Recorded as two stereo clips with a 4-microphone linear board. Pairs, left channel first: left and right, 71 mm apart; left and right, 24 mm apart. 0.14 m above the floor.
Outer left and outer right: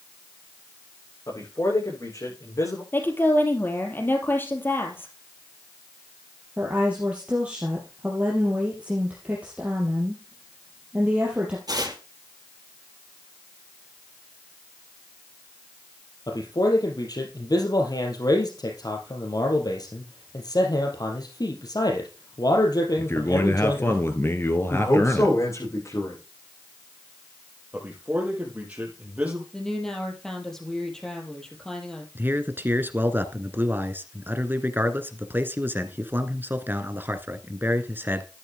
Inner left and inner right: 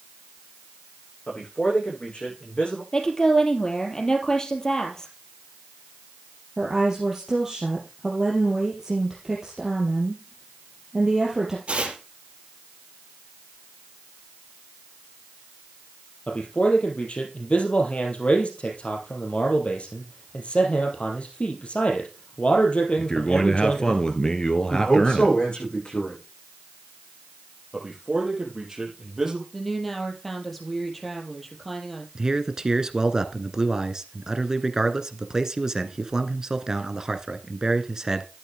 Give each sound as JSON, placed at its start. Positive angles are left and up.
{"t": 1.3, "sound": "a man speaking", "side_deg": 50, "distance_m": 9.5}
{"t": 2.9, "sound": "a woman speaking", "side_deg": 30, "distance_m": 3.0}
{"t": 6.6, "sound": "a woman speaking", "side_deg": -20, "distance_m": 3.5}
{"t": 11.7, "sound": "tearing paper", "side_deg": -65, "distance_m": 3.5}
{"t": 16.3, "sound": "a man speaking", "side_deg": 65, "distance_m": 3.0}
{"t": 23.0, "sound": "a man speaking", "side_deg": 35, "distance_m": 2.0}
{"t": 24.7, "sound": "a man speaking", "side_deg": 45, "distance_m": 9.5}
{"t": 27.7, "sound": "a man speaking", "side_deg": -20, "distance_m": 5.0}
{"t": 29.5, "sound": "a woman speaking", "side_deg": 5, "distance_m": 4.5}
{"t": 32.1, "sound": "a man speaking", "side_deg": -30, "distance_m": 1.3}